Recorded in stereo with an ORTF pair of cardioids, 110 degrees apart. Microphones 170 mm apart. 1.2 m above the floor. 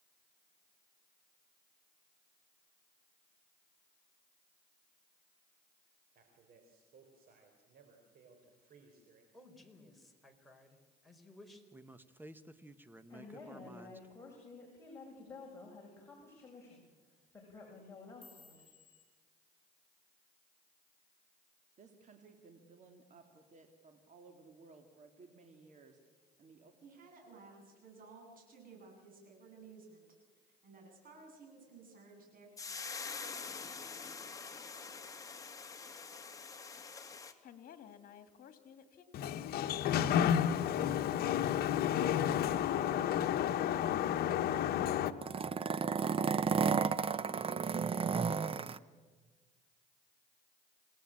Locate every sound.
6.2 s a man speaking: 60° right, 4 m
9.3 s a man speaking: straight ahead, 5 m
11.7 s a man speaking: 10° right, 1.3 m
13.1 s a woman speaking: 15° left, 7 m
18.2 s a chime: 30° left, 7.5 m
21.8 s a woman speaking: 45° right, 3 m
26.8 s a woman speaking: 55° right, 9.5 m
32.6 s frying: 20° left, 2.5 m
37.4 s a woman speaking: 55° left, 3 m
39.1 s a sliding door: 65° left, 1.2 m
45.2 s a zipper: 35° right, 0.9 m